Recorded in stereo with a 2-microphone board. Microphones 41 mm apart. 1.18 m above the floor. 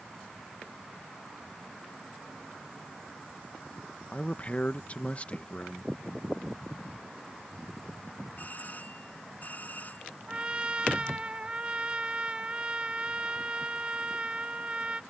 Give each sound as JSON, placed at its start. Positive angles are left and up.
{"t": 4.1, "sound": "a man speaking", "side_deg": 35}
{"t": 8.4, "sound": "a doorbell", "side_deg": 45}
{"t": 10.3, "sound": "a trumpet", "side_deg": -30}